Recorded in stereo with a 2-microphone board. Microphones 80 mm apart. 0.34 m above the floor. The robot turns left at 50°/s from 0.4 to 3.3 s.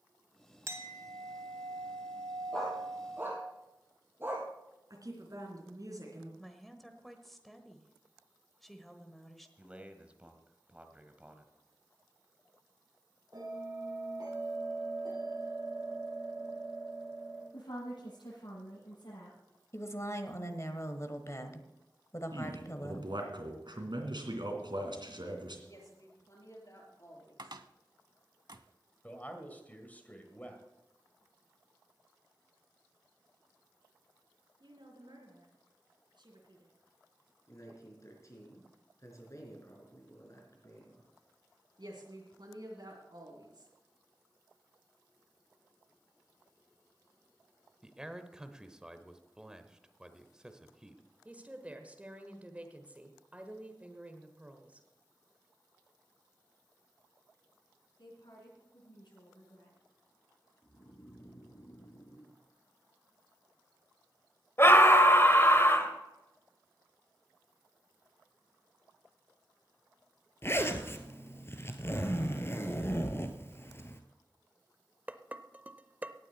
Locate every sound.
0.7 s a clink: 35° right, 1.0 m; by 3.5 s 170° right, 1.0 m
2.5 s a dog barking: 10° left (ahead or behind), 2.5 m; by 4.5 s 25° right (ahead or behind), 2.5 m
4.9 s a woman speaking: 50° right (ahead or behind), 3.5 m
6.4 s a woman speaking: 5° left (ahead or behind), 1.2 m
9.6 s a man speaking: 15° right (ahead or behind), 1.5 m
13.3 s a bell: 55° right (ahead or behind), 7 m
17.5 s a woman speaking: 80° left, 8 m
19.7 s a woman speaking: 40° left (ahead or behind), 1.2 m
22.3 s a man speaking: 75° right (ahead or behind), 3 m
25.7 s a woman speaking: 55° left (ahead or behind), 6 m
27.4 s a cupboard door: 65° right (ahead or behind), 0.6 m
29.0 s a man speaking: 20° left (ahead or behind), 1.9 m
34.6 s a woman speaking: 75° right (ahead or behind), 3.5 m
37.5 s a man speaking: 40° left (ahead or behind), 4.5 m
41.8 s a woman speaking: 70° right (ahead or behind), 3 m
47.8 s a man speaking: 10° right (ahead or behind), 1.0 m
51.2 s a woman speaking: 20° right (ahead or behind), 1.3 m
58.0 s a woman speaking: 70° left (ahead or behind), 4.5 m
60.6 s snoring: 50° left (ahead or behind), 1.9 m
64.6 s a scream: 30° left (ahead or behind), 1.8 m
70.4 s a zipper: 35° left (ahead or behind), 1.1 m
75.1 s dishes clattering: 20° right (ahead or behind), 0.6 m